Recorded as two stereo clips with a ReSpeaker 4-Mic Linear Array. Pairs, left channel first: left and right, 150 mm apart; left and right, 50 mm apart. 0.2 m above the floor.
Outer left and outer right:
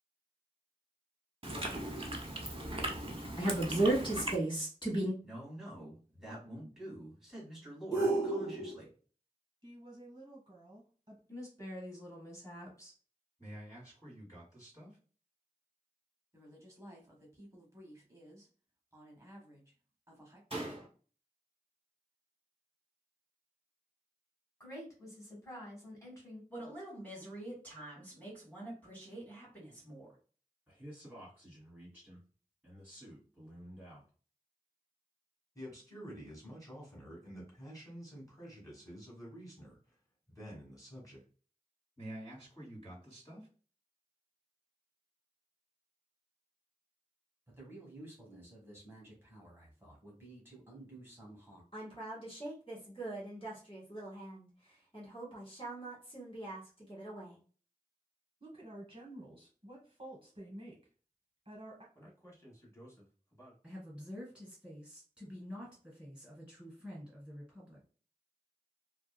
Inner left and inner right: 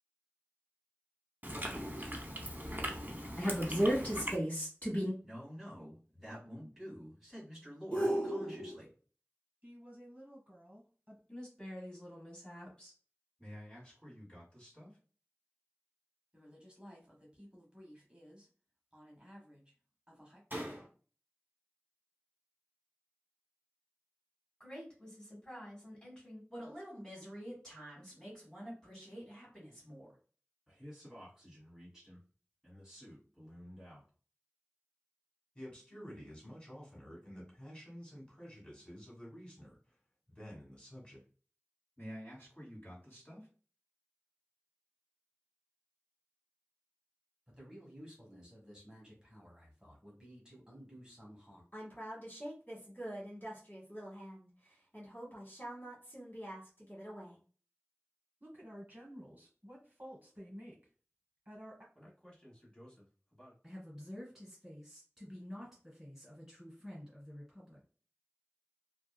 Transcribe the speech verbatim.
I have observed his face to be. No, no, that won't do, said mister Lord cautiously. She was a little girl. A Just bear these little mishaps. May I ask where you got the stuff? The religious life of the people of Brief is, on an average, of a high. Great was his surprise on entering. But a little misery at times makes one appreciate happiness more. A hiss of oxygen reached him, and the suit ballooned out. The obscurity is much oftener in the passions and prejudices of the reasoner than in the subject. May I ask where you got the stuff? But the real usefulness of this magic power, I thought, would be to undo some harm. I'm proud to shake this good, industrious little hand, and hope I shall not soon be asked to give it away. Look at our generals, what faults they make. At our... When I questioned Sir Joseph about... I have observed his face to be not the face of a true friend of the Republic.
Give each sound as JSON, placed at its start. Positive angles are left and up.
{"t": 1.4, "sound": "chewing", "side_deg": -40, "distance_m": 0.5}
{"t": 3.4, "sound": "a woman speaking", "side_deg": 35, "distance_m": 1.4}
{"t": 5.2, "sound": "a man speaking", "side_deg": 0, "distance_m": 1.7}
{"t": 7.9, "sound": "a shout", "side_deg": 30, "distance_m": 1.6}
{"t": 9.6, "sound": "a woman speaking", "side_deg": -30, "distance_m": 1.6}
{"t": 11.3, "sound": "a woman speaking", "side_deg": 20, "distance_m": 1.0}
{"t": 13.4, "sound": "a man speaking", "side_deg": 25, "distance_m": 1.9}
{"t": 16.3, "sound": "a woman speaking", "side_deg": -20, "distance_m": 1.0}
{"t": 20.5, "sound": "a door slam", "side_deg": -40, "distance_m": 1.1}
{"t": 24.6, "sound": "a woman speaking", "side_deg": 20, "distance_m": 1.6}
{"t": 26.5, "sound": "a woman speaking", "side_deg": 10, "distance_m": 1.9}
{"t": 30.7, "sound": "a man speaking", "side_deg": -10, "distance_m": 1.8}
{"t": 35.5, "sound": "a man speaking", "side_deg": 25, "distance_m": 1.3}
{"t": 42.0, "sound": "a man speaking", "side_deg": 35, "distance_m": 1.9}
{"t": 47.5, "sound": "a man speaking", "side_deg": -15, "distance_m": 1.2}
{"t": 51.7, "sound": "a woman speaking", "side_deg": 40, "distance_m": 1.3}
{"t": 58.4, "sound": "a woman speaking", "side_deg": -35, "distance_m": 1.5}
{"t": 62.0, "sound": "a man speaking", "side_deg": 20, "distance_m": 1.0}
{"t": 63.6, "sound": "a woman speaking", "side_deg": -10, "distance_m": 1.8}